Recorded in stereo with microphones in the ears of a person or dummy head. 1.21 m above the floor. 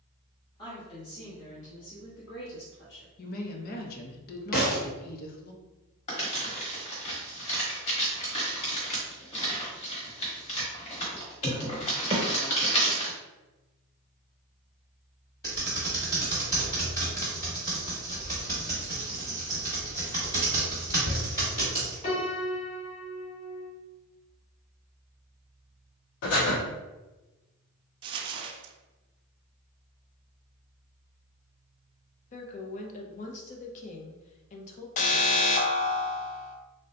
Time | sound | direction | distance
0.6 | a woman speaking | 30° left (ahead or behind) | 1.6 m
3.2 | a woman speaking | 55° left (ahead or behind) | 0.7 m
4.5 | a thud | 50° left (ahead or behind) | 0.8 m
6.1 | crumpling | 35° left (ahead or behind) | 1.6 m
12.1 | a snare drum | 30° right (ahead or behind) | 0.8 m
15.4 | typing on a keyboard | 15° left (ahead or behind) | 1.1 m
22.0 | a piano | 35° left (ahead or behind) | 1.4 m
26.2 | breathing | 75° left (ahead or behind) | 0.7 m
28.0 | crumpling | 20° right (ahead or behind) | 0.6 m
32.3 | a woman speaking | 45° left (ahead or behind) | 0.7 m
35.0 | an alarm | 45° left (ahead or behind) | 0.5 m